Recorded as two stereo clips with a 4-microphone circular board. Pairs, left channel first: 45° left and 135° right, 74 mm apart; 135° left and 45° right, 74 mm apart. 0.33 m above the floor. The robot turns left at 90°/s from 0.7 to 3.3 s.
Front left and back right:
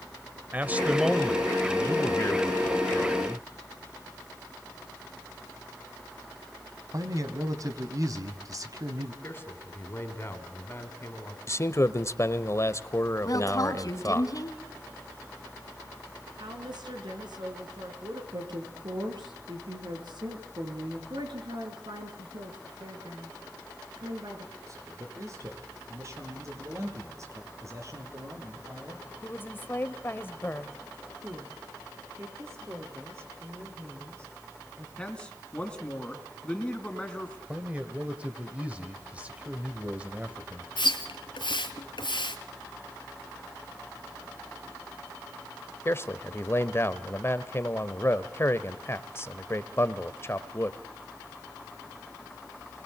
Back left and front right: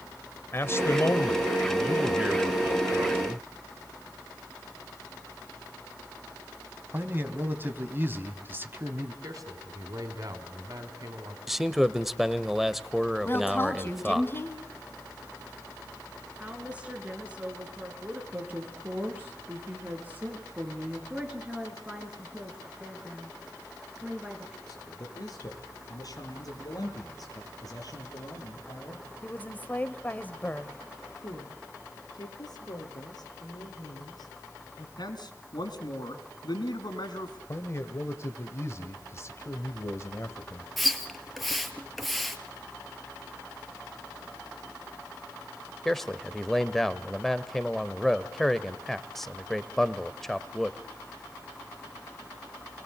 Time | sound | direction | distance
0.5 | a man speaking | 170° left | 1.3 m
6.9 | a man speaking | 100° right | 2.5 m
9.2 | a man speaking | 10° right | 3 m
11.5 | a man speaking | 40° left | 1.0 m
13.2 | a woman speaking | 80° left | 3 m
16.4 | a woman speaking | 115° right | 5.5 m
18.3 | a woman speaking | 110° right | 6.5 m
21.1 | a woman speaking | 120° right | 6 m
24.7 | a man speaking | 175° left | 7 m
29.2 | a woman speaking | 85° left | 1.6 m
31.2 | a woman speaking | 170° left | 7.5 m
35.0 | a man speaking | 120° left | 3.5 m
37.5 | a man speaking | 160° left | 1.6 m
40.8 | a splash | 45° left | 2 m
45.9 | a man speaking | 55° left | 1.3 m